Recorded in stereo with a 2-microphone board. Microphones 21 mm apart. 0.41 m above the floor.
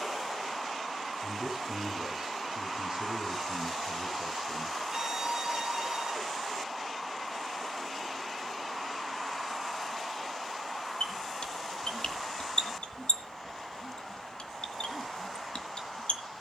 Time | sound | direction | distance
1.2 | a man speaking | 20° right (ahead or behind) | 5 m
4.9 | a violin | 35° right (ahead or behind) | 2.5 m
11.0 | a squeak | 50° left (ahead or behind) | 1.8 m